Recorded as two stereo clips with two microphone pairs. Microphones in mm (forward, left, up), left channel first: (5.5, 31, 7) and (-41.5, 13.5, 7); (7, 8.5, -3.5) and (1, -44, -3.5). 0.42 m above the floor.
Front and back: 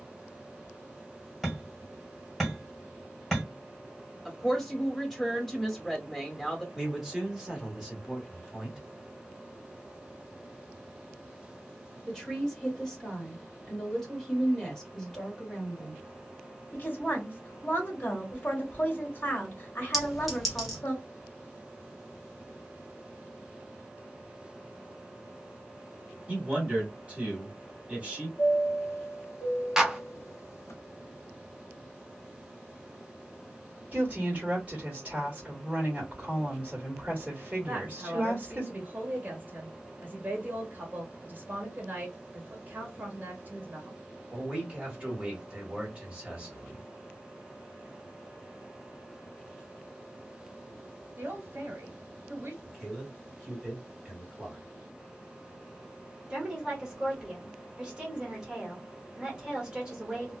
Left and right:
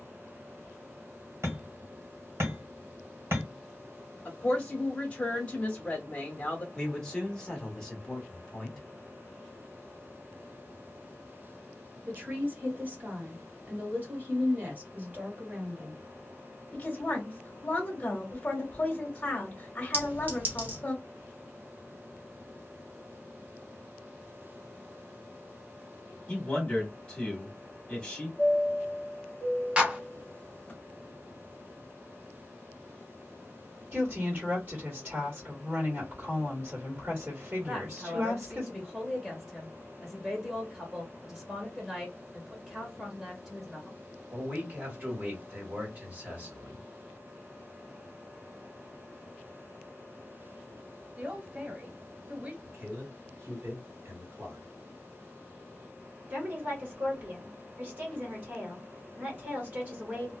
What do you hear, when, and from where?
1.4 s hammering: 70° right, 1.4 m
4.2 s a woman speaking: 90° left, 1.0 m
6.8 s a man speaking: 135° left, 0.9 m
12.1 s a woman speaking: 60° right, 1.4 m
16.7 s a woman speaking: 40° left, 1.0 m
19.9 s a clink: 75° right, 0.9 m
26.3 s a man speaking: 145° left, 1.0 m
28.4 s a chime: 20° left, 0.8 m
29.8 s a clap: 105° right, 0.7 m
33.9 s a woman speaking: 115° right, 1.3 m
37.7 s a woman speaking: 170° right, 1.0 m
44.3 s a man speaking: 110° right, 1.5 m
51.2 s a man speaking: 150° right, 1.3 m
52.6 s a man speaking: 85° right, 1.5 m
56.3 s a woman speaking: 105° right, 1.4 m